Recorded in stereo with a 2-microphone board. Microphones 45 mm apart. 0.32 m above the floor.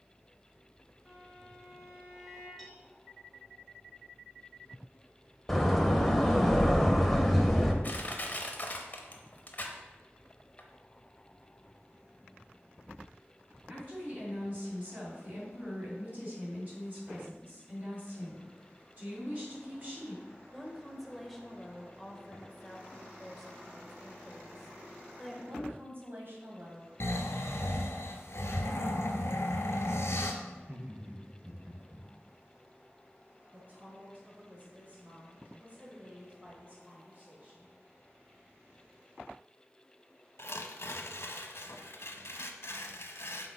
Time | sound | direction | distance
1.1 | a violin | 5° right (ahead or behind) | 1.7 m
2.6 | a cowbell | 5° left (ahead or behind) | 1.2 m
5.5 | a door slam | centre (ahead or behind) | 0.7 m
7.8 | crushing | 40° left (ahead or behind) | 0.8 m
13.7 | a woman speaking | 40° right (ahead or behind) | 2.5 m
20.5 | a woman speaking | 5° left (ahead or behind) | 0.8 m
25.4 | a woman speaking | 55° right (ahead or behind) | 1.6 m
27.0 | snoring | 80° left | 0.9 m
30.5 | laughter | 35° right (ahead or behind) | 1.1 m
33.5 | a woman speaking | 35° right (ahead or behind) | 1.4 m
40.4 | tearing paper | 75° left (ahead or behind) | 0.6 m